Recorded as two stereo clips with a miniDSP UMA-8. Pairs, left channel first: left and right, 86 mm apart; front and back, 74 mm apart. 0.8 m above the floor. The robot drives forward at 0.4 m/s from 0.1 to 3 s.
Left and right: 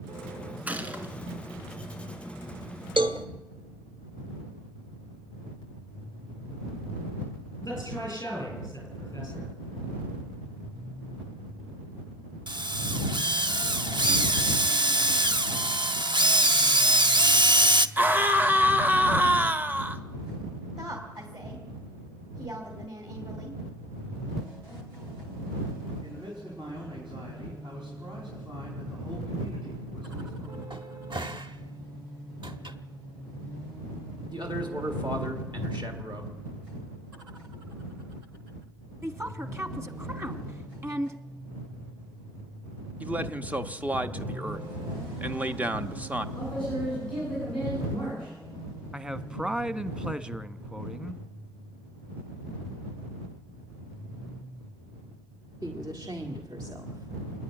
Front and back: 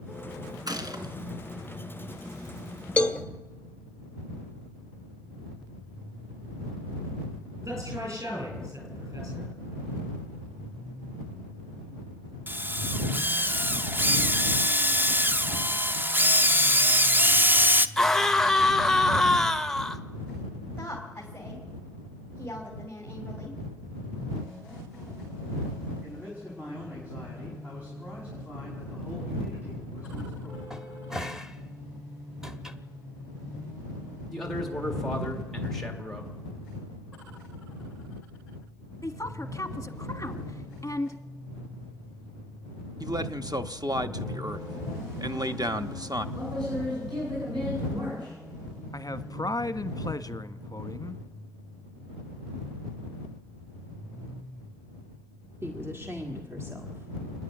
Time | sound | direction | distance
0.7 | a gunshot | 160° right | 1.7 m
3.0 | a cowbell | 75° right | 1.1 m
7.6 | a man speaking | 145° left | 9.5 m
12.5 | a drill | 120° right | 0.7 m
18.0 | a scream | 75° right | 0.7 m
20.8 | a woman speaking | 60° right | 3 m
26.0 | a man speaking | 115° right | 5 m
30.7 | a cupboard door | 100° right | 1.0 m
34.3 | a man speaking | 85° right | 1.8 m
39.0 | a woman speaking | 40° right | 1.5 m
43.0 | a man speaking | 160° right | 0.8 m
46.4 | a man speaking | 170° left | 9.5 m
48.9 | a man speaking | 10° right | 0.7 m
55.6 | a woman speaking | 130° right | 1.6 m